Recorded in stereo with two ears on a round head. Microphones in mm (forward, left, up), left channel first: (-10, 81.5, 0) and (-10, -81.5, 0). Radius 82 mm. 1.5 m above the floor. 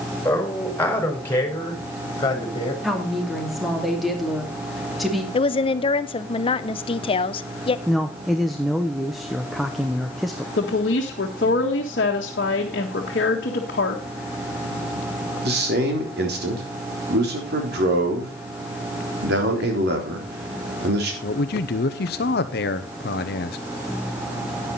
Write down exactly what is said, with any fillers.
Oh, I don't care. Kind of care. How meager and small they did look. To be. It was an endurance of monotonous details, yet. No, it is no use your cocking your pistol. The police were thoroughly satisfied and prepared to depart. The same instant, Lucifer drove down a lever, and the. What would you do if you saw a bear? God asked.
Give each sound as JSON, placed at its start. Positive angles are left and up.
{"t": 0.2, "sound": "a man speaking", "side_deg": 10, "distance_m": 5.5}
{"t": 2.8, "sound": "a woman speaking", "side_deg": 0, "distance_m": 2.5}
{"t": 5.3, "sound": "a woman speaking", "side_deg": 30, "distance_m": 0.7}
{"t": 7.9, "sound": "a man speaking", "side_deg": 0, "distance_m": 0.9}
{"t": 10.6, "sound": "a woman speaking", "side_deg": 55, "distance_m": 1.8}
{"t": 15.4, "sound": "a man speaking", "side_deg": -55, "distance_m": 3.5}
{"t": 21.2, "sound": "a man speaking", "side_deg": 55, "distance_m": 0.9}